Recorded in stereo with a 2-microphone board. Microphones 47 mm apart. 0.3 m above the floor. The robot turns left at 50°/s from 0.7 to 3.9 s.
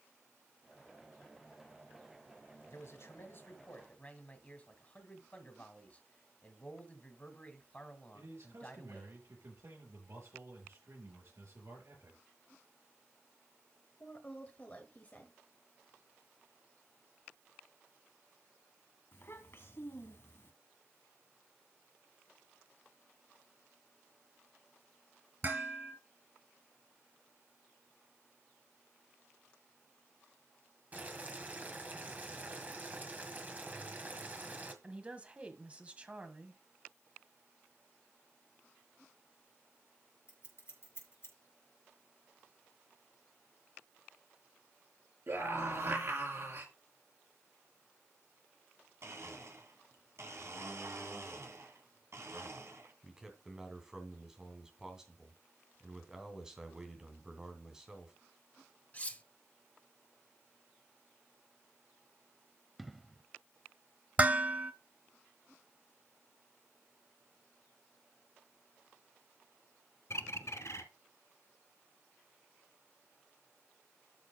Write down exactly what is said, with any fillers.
There was a tremendous report that rang in my ears like a hundred thunder volleys, and rolled and reverberated far along, it is and died away. Customary to complain of the bustle and strenuousness of our epic. Poor old fellow, he said. Proxy. And he does hate Missus Charlie. Ah! We kept the matter from them as long as possible, and with Alice I waited on Bernard myself.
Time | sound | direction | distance
2.7 | a man speaking | 90° left | 2 m
8.1 | a man speaking | 75° right (ahead or behind) | 7.5 m
14.0 | a woman speaking | 30° left (ahead or behind) | 1.5 m
19.1 | a child speaking | 55° left (ahead or behind) | 1.5 m
25.4 | dishes clattering | 40° right (ahead or behind) | 3.5 m
30.9 | boiling | 35° right (ahead or behind) | 1.7 m
34.8 | a woman speaking | 25° right (ahead or behind) | 1.6 m
40.3 | scissors | 55° left (ahead or behind) | 4.5 m
45.3 | a scream | 65° right (ahead or behind) | 5 m
49.0 | a blender | 65° right (ahead or behind) | 2.0 m
53.0 | a man speaking | 10° right (ahead or behind) | 2.5 m
58.9 | cutlery clinking | 25° left (ahead or behind) | 0.7 m
62.8 | an explosion | 5° right (ahead or behind) | 0.8 m
64.2 | dishes clattering | 30° right (ahead or behind) | 0.7 m
70.1 | a bird | 70° left (ahead or behind) | 1.0 m